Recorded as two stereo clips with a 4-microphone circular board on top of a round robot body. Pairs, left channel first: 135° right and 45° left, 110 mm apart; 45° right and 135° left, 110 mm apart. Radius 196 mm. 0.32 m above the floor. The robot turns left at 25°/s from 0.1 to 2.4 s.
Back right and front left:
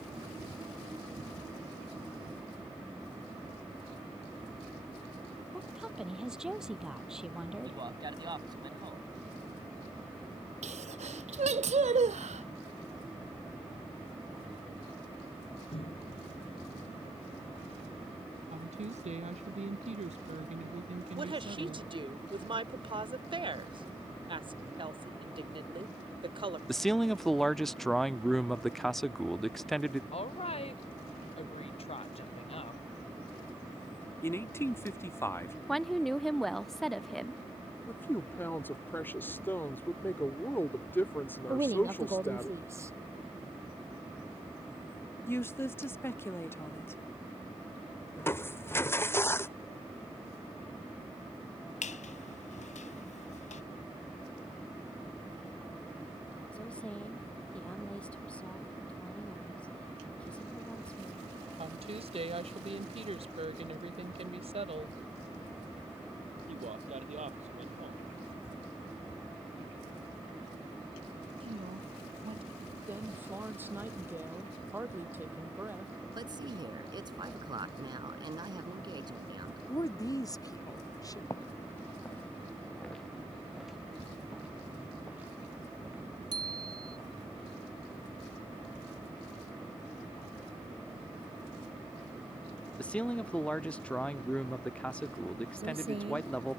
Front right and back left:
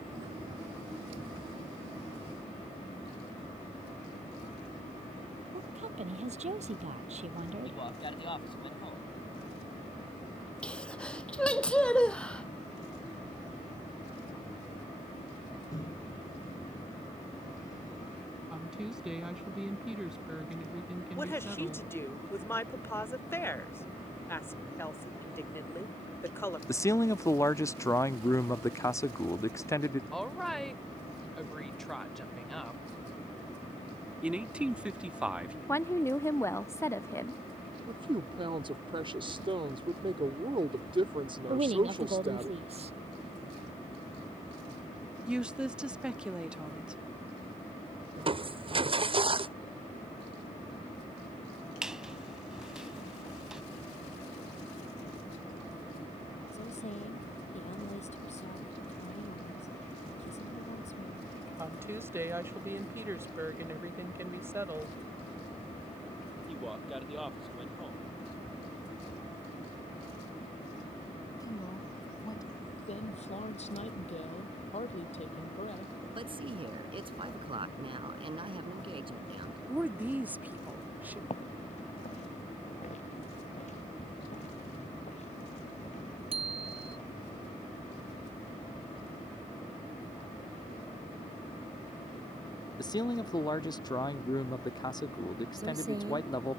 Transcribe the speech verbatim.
What happened? Has Josie died, she wondered. You walked out of the office and went home. Richard! On Tuesday, I shall be in Petersburg. And what has she to do with my papa's affairs? Asked Kelsey indignantly. The color. The ceiling of the largest drawing room of the Casa Gould extended it. All right, agreed Trot, jumping up. In eighteen fifty-five, one who knew him well said of him, "A few pounds of precious stones would make a world of difference in our social of the Golden status." Fleece. Useless to speculate on it. Tuesday, I shall be in Petersburg and everything can be settled. He walked out of the office and went home. You know, what? Then Florence Nightingale, hardly taking breath. Let's see here. It's five o'clock now, and I have an engagement now. Who are these people? Should... The ceiling of the largest drawing room of the Casa Gould extended its white level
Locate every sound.
5.5 s a woman speaking: 130° left
7.6 s a man speaking: 5° right
10.6 s a sneeze: 35° left
15.7 s a microwave: 105° right
18.5 s a woman speaking: 50° left
21.2 s a woman speaking: 20° left
26.7 s a man speaking: 50° right
30.1 s a woman speaking: 130° right
34.2 s a man speaking: 160° right
35.7 s a woman speaking: 50° right
37.9 s a woman speaking: 155° left
41.5 s a woman speaking: 110° left
45.3 s a woman speaking: 160° right
48.2 s crushing: 160° left
51.8 s a squeak: 140° right
56.5 s a woman speaking: 55° right
61.6 s a woman speaking: 65° left
66.5 s a man speaking: 45° left
71.4 s a woman speaking: 10° left
72.9 s a woman speaking: 25° right
76.2 s a woman speaking: 95° left
79.7 s a woman speaking: 160° right
81.3 s footsteps: 70° right; by 86.1 s 25° right
86.3 s a bicycle bell: 100° left
92.8 s a man speaking: 60° right
95.6 s a woman speaking: 80° left